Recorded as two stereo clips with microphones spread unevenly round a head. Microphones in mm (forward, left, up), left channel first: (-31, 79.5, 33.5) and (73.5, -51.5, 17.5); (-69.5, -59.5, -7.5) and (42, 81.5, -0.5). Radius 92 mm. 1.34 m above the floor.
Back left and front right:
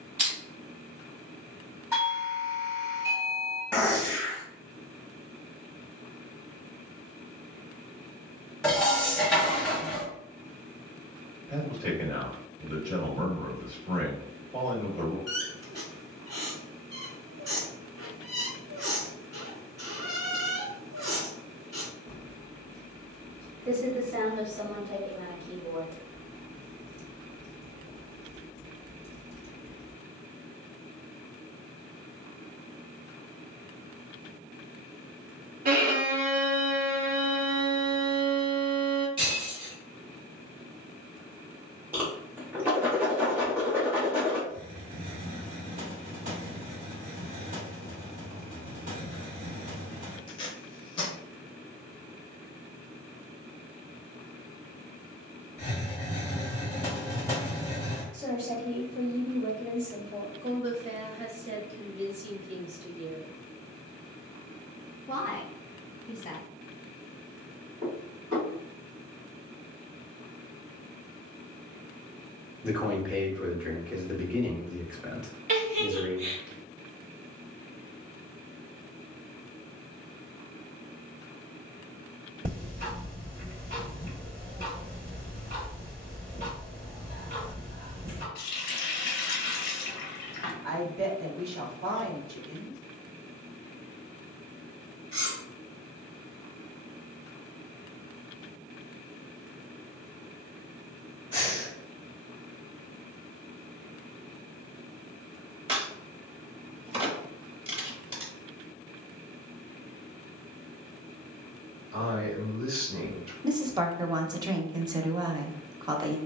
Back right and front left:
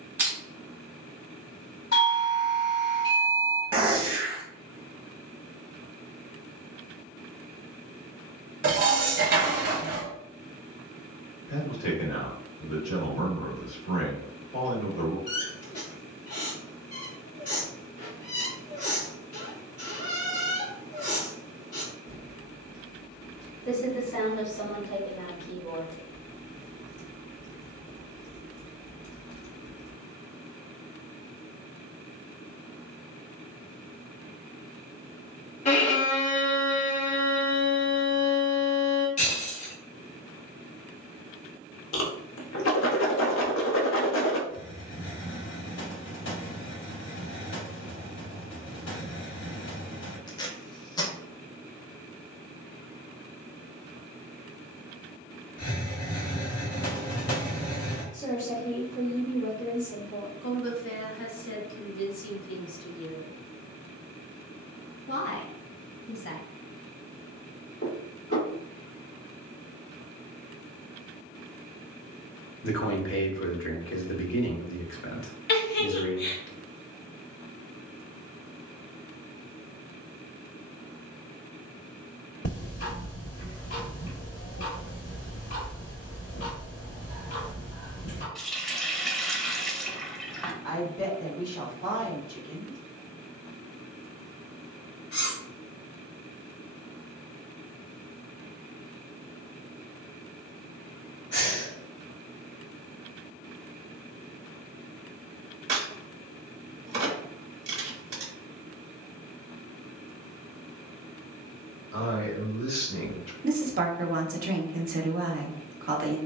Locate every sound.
0.2 s crushing: 20° right, 1.5 m
1.9 s a doorbell: 125° right, 1.9 m
3.7 s a gunshot: 65° left, 0.8 m
8.6 s dishes clattering: 45° left, 0.6 m
11.5 s a man speaking: 100° right, 1.8 m
15.3 s a squeak: 125° right, 1.7 m
22.1 s typing on a keyboard: 100° right, 1.6 m
35.6 s a violin: 75° right, 0.6 m
39.2 s breaking glass: 110° right, 0.8 m
41.9 s a whoosh: 130° right, 0.7 m
44.5 s a hiss: 105° right, 1.7 m
50.3 s tape being pulled: 170° left, 0.5 m
55.6 s a hiss: 130° right, 1.7 m
58.1 s a woman speaking: 75° right, 1.3 m
60.4 s a woman speaking: 110° right, 0.7 m
65.1 s a woman speaking: 160° right, 0.7 m
67.8 s dishes clattering: 90° right, 1.9 m
72.6 s a man speaking: 135° right, 0.8 m
75.5 s a giggle: 100° right, 0.6 m
82.5 s ticking: 100° right, 1.8 m
88.3 s a running tap: 140° left, 0.5 m
90.6 s a woman speaking: 85° right, 1.6 m
95.1 s cutlery clinking: 105° right, 1.0 m
101.3 s breathing: 115° right, 1.6 m
105.7 s a crack: 5° right, 1.0 m
111.9 s a man speaking: 90° right, 1.9 m
113.4 s a woman speaking: 10° left, 0.6 m